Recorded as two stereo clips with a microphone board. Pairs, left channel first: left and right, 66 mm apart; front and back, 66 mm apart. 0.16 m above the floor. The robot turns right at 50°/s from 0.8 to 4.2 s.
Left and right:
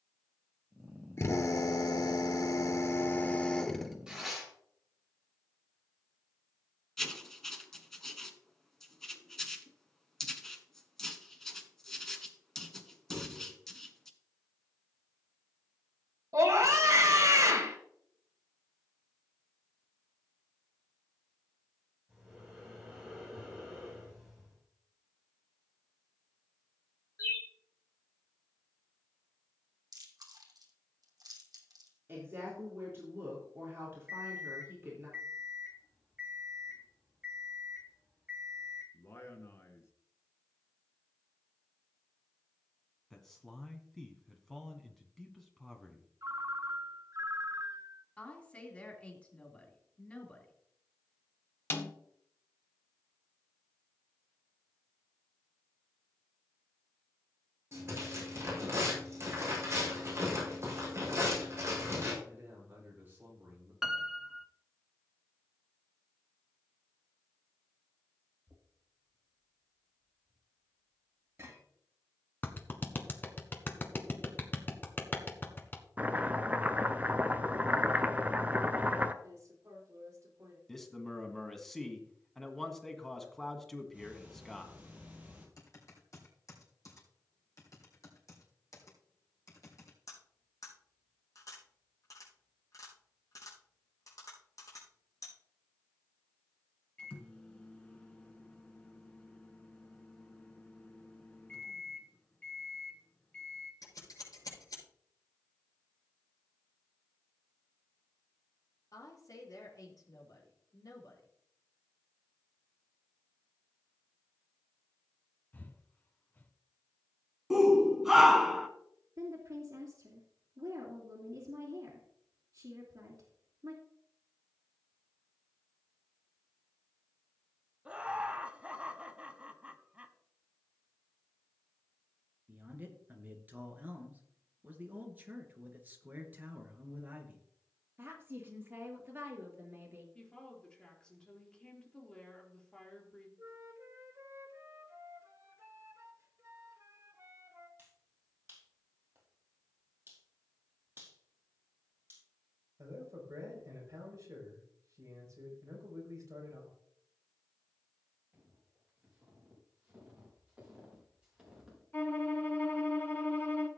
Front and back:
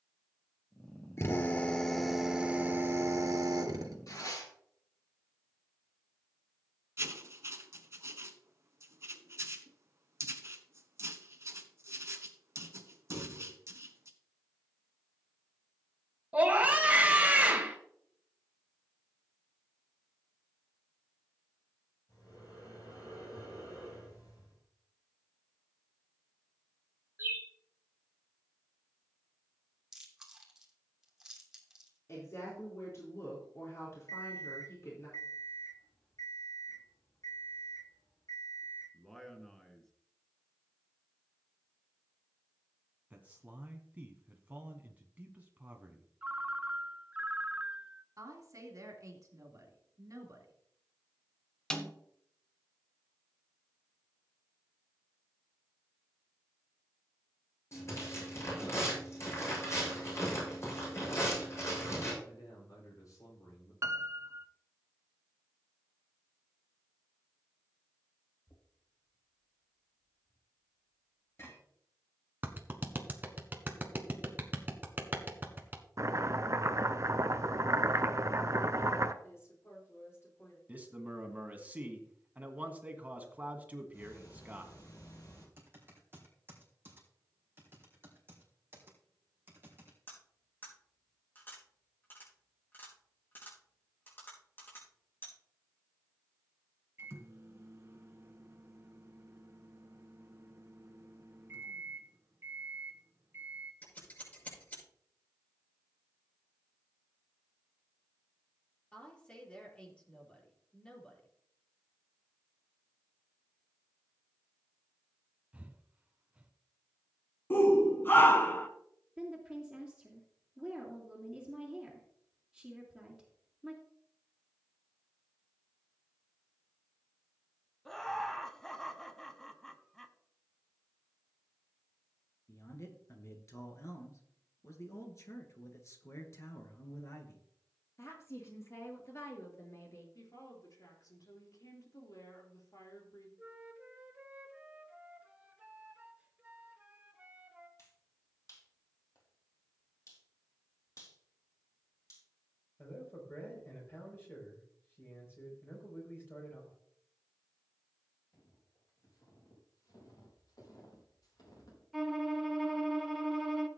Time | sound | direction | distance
1.2 | a drill | 45° left | 1.8 m
4.1 | tearing paper | 15° right | 3.5 m
7.0 | writing | 170° left | 1.2 m
13.1 | a clunk | 5° right | 6 m
16.3 | a scream | 115° right | 2.5 m
22.1 | breathing | 15° right | 6 m
27.2 | a bird | 130° left | 1.9 m
29.9 | chewing | 95° right | 2.5 m
32.1 | a woman speaking | 40° right | 4 m
34.1 | an alarm clock | 20° right | 6.5 m
38.9 | a man speaking | 80° left | 1.8 m
43.1 | a man speaking | 170° left | 1.1 m
46.2 | a ringtone | 110° right | 0.8 m
48.2 | a woman speaking | 160° left | 3.5 m
51.7 | a snare drum | 70° left | 1.3 m
57.7 | tearing paper | 45° right | 7.5 m
62.2 | a man speaking | 30° right | 7 m
63.8 | a piano | 170° right | 1.0 m
68.5 | knocking | 45° right | 3 m
72.4 | a clap | 135° left | 1.3 m
76.0 | chopping | 150° right | 0.8 m
79.2 | a woman speaking | 50° right | 5.5 m
80.7 | a man speaking | 170° left | 1.6 m
83.9 | ticking | 25° right | 3 m
85.6 | typing on a keyboard | 125° left | 3.5 m
90.1 | cutlery clinking | 60° left | 4.5 m
97.0 | a microwave | 155° left | 1.7 m
103.8 | scissors | 65° left | 6 m
108.9 | a woman speaking | 75° left | 4 m
115.5 | breathing | 130° left | 0.8 m
117.5 | a shout | 10° right | 1.3 m
119.2 | a woman speaking | 90° right | 2.5 m
127.8 | laughter | 70° right | 1.0 m
132.5 | a man speaking | 35° right | 2 m
138.0 | a woman speaking | 40° right | 3 m
140.2 | a woman speaking | 15° left | 3.5 m
143.4 | a flute | 115° right | 2 m
147.8 | a finger snap | 40° right | 4.5 m
152.8 | a man speaking | 55° right | 5 m
158.3 | footsteps | 30° right | 7 m
161.9 | a violin | 95° left | 1.9 m